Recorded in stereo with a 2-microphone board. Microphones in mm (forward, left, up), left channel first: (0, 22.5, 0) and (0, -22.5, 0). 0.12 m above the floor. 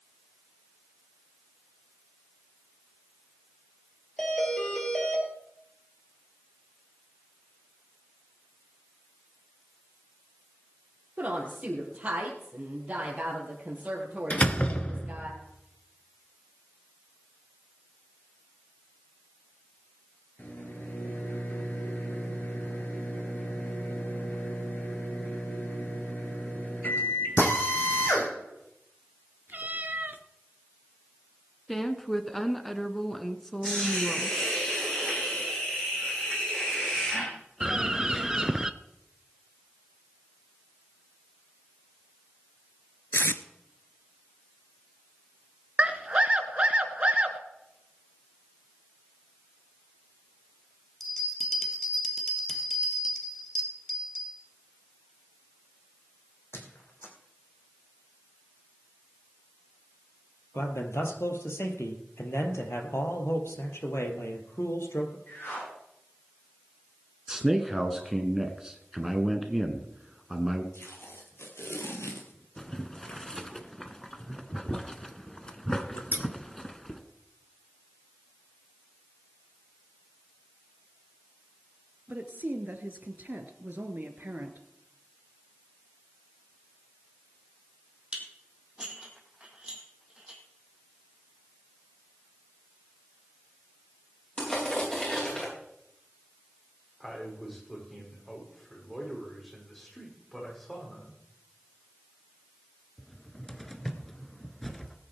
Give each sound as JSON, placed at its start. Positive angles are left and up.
{"t": 4.2, "sound": "a doorbell", "side_deg": 10, "distance_m": 4.5}
{"t": 11.2, "sound": "a woman speaking", "side_deg": -35, "distance_m": 3.5}
{"t": 14.3, "sound": "a door slam", "side_deg": 30, "distance_m": 1.2}
{"t": 20.4, "sound": "a microwave", "side_deg": 45, "distance_m": 2.0}
{"t": 27.4, "sound": "a drill", "side_deg": 65, "distance_m": 3.5}
{"t": 29.5, "sound": "a cat meowing", "side_deg": -40, "distance_m": 0.9}
{"t": 31.7, "sound": "a woman speaking", "side_deg": 10, "distance_m": 1.1}
{"t": 33.6, "sound": "a hiss", "side_deg": 20, "distance_m": 4.0}
{"t": 37.6, "sound": "a bird", "side_deg": -15, "distance_m": 0.5}
{"t": 43.1, "sound": "tape being pulled", "side_deg": 55, "distance_m": 0.7}
{"t": 45.8, "sound": "a scream", "side_deg": -30, "distance_m": 1.3}
{"t": 51.0, "sound": "a bell", "side_deg": 10, "distance_m": 3.0}
{"t": 56.5, "sound": "a squeak", "side_deg": 65, "distance_m": 2.5}
{"t": 60.5, "sound": "a man speaking", "side_deg": 65, "distance_m": 2.5}
{"t": 65.3, "sound": "a whoosh", "side_deg": 50, "distance_m": 6.5}
{"t": 67.3, "sound": "a man speaking", "side_deg": -15, "distance_m": 1.2}
{"t": 70.8, "sound": "tape being pulled", "side_deg": 65, "distance_m": 2.5}
{"t": 72.6, "sound": "boiling", "side_deg": 15, "distance_m": 1.1}
{"t": 76.1, "sound": "scissors", "side_deg": -45, "distance_m": 1.1}
{"t": 82.1, "sound": "a woman speaking", "side_deg": -45, "distance_m": 1.6}
{"t": 88.1, "sound": "dishes clattering", "side_deg": -25, "distance_m": 3.0}
{"t": 94.4, "sound": "crushing", "side_deg": 30, "distance_m": 8.0}
{"t": 97.0, "sound": "a man speaking", "side_deg": 15, "distance_m": 6.5}
{"t": 103.0, "sound": "a cupboard door", "side_deg": 15, "distance_m": 1.3}